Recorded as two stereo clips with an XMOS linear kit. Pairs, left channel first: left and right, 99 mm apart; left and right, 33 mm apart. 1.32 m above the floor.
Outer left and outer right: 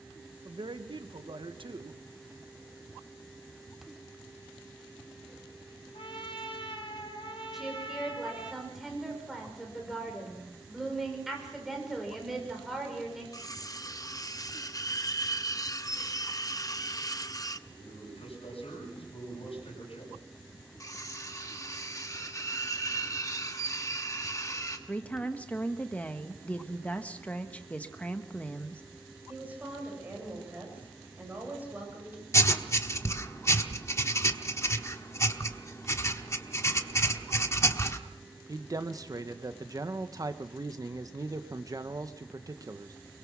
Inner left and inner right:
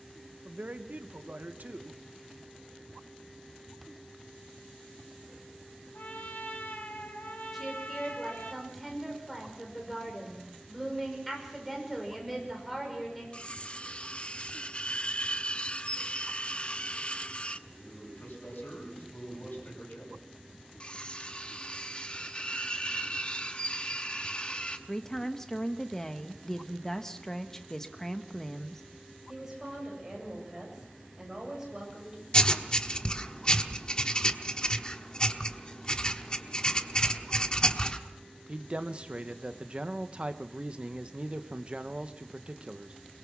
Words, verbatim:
A very beautiful letter, too. She appeared like some tender plant of the garden, blooming accidentally amid the hardier nature. Your trespasser will once pay her check. Three times during the day did he thus stretch his cramped limbs. He was fond of animal pets and always welcomed. He demonstrated that the general type of reasoning is neither from generals to particulars,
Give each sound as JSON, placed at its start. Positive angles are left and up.
{"t": 0.5, "sound": "a man speaking", "side_deg": -60, "distance_m": 1.1}
{"t": 5.9, "sound": "a trumpet", "side_deg": 60, "distance_m": 2.5}
{"t": 7.5, "sound": "a woman speaking", "side_deg": -5, "distance_m": 5.5}
{"t": 13.3, "sound": "cutlery clinking", "side_deg": 35, "distance_m": 0.7}
{"t": 17.7, "sound": "a man speaking", "side_deg": 75, "distance_m": 8.0}
{"t": 20.8, "sound": "cutlery clinking", "side_deg": 35, "distance_m": 1.3}
{"t": 24.9, "sound": "a woman speaking", "side_deg": 15, "distance_m": 1.2}
{"t": 29.3, "sound": "a woman speaking", "side_deg": -20, "distance_m": 7.5}
{"t": 32.3, "sound": "writing", "side_deg": 30, "distance_m": 1.0}
{"t": 38.5, "sound": "a man speaking", "side_deg": -40, "distance_m": 1.0}